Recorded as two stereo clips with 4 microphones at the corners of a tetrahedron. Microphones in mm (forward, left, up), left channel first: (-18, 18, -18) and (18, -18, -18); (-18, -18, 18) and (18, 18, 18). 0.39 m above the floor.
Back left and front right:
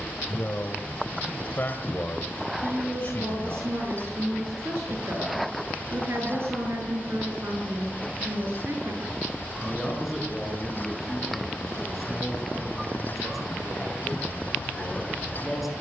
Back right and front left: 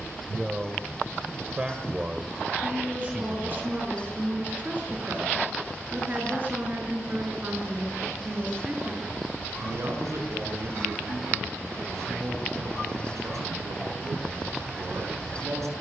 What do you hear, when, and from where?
0.3 s a man speaking: 105° left, 1.5 m
2.6 s a woman speaking: 10° right, 6 m
9.6 s a man speaking: 40° left, 6.5 m